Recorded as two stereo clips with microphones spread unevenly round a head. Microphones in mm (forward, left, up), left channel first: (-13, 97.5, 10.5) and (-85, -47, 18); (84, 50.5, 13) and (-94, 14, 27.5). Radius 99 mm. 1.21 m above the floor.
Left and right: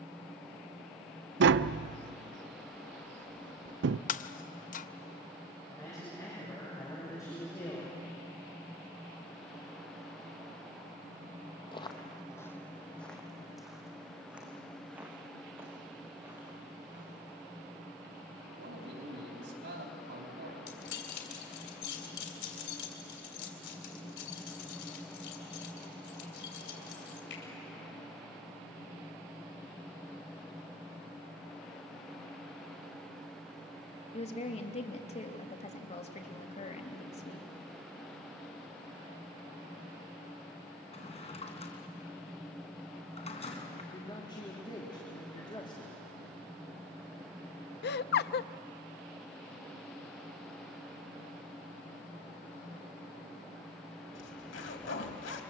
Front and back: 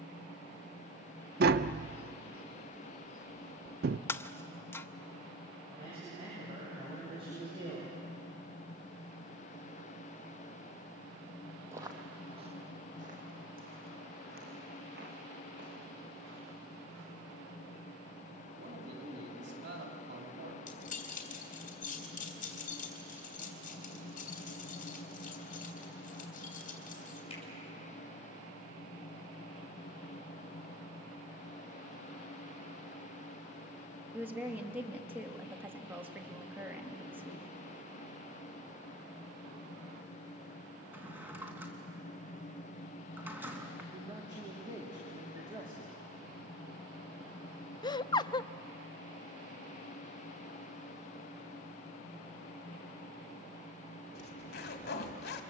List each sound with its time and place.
1.4 s tapping: 125° right, 0.5 m
4.1 s breaking glass: 90° left, 0.6 m
5.7 s a man speaking: 135° left, 7.5 m
11.7 s footsteps: 120° left, 2.5 m; by 17.1 s 170° left, 8.5 m
18.6 s a man speaking: 130° right, 4 m
20.7 s keys jangling: 55° left, 3 m
27.3 s a finger snap: 70° left, 6.5 m
34.1 s a woman speaking: 110° left, 2.5 m
40.9 s a drawer: 115° left, 3.5 m
43.9 s a man speaking: 125° left, 3 m
47.8 s laughter: 80° left, 0.7 m
54.1 s a zipper: 45° left, 1.9 m